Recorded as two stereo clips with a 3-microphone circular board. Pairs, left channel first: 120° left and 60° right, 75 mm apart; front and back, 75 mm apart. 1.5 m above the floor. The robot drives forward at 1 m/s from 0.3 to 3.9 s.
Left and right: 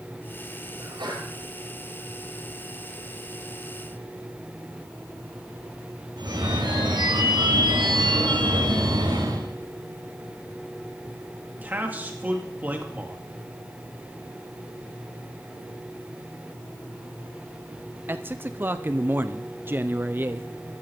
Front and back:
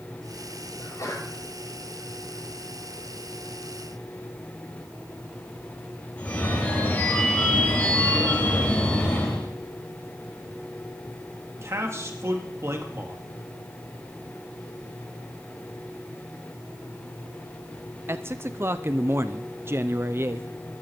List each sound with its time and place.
0.8 s a sneeze: 40° right, 7.5 m; by 1.3 s 45° right, 7 m
6.2 s a phone ringing: 65° right, 4 m
11.6 s a man speaking: 125° right, 2 m
18.1 s a man speaking: 120° right, 0.6 m